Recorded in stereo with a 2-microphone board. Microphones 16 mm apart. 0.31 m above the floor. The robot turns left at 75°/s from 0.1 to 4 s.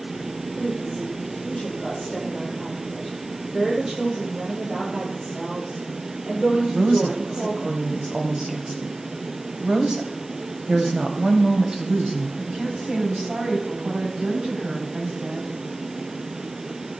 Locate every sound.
0.6 s a woman speaking: 165° right, 7 m; by 7.7 s 60° right, 7 m
6.7 s a woman speaking: 45° right (ahead or behind), 1.7 m
12.4 s a woman speaking: 55° right (ahead or behind), 3 m